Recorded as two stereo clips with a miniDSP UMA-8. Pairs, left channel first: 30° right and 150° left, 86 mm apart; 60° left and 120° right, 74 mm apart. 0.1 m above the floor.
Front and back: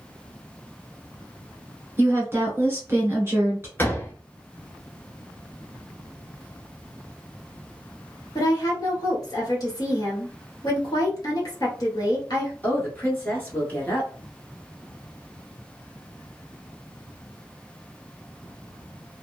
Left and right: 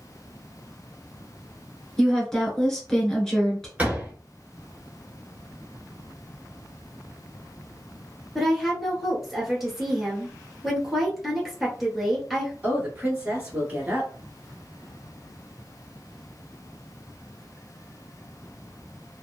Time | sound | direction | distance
2.0 | a woman speaking | 135° left | 1.5 m
3.8 | a door slam | 65° right | 1.0 m
8.3 | a woman speaking | 35° right | 1.6 m
12.6 | a woman speaking | 70° right | 1.4 m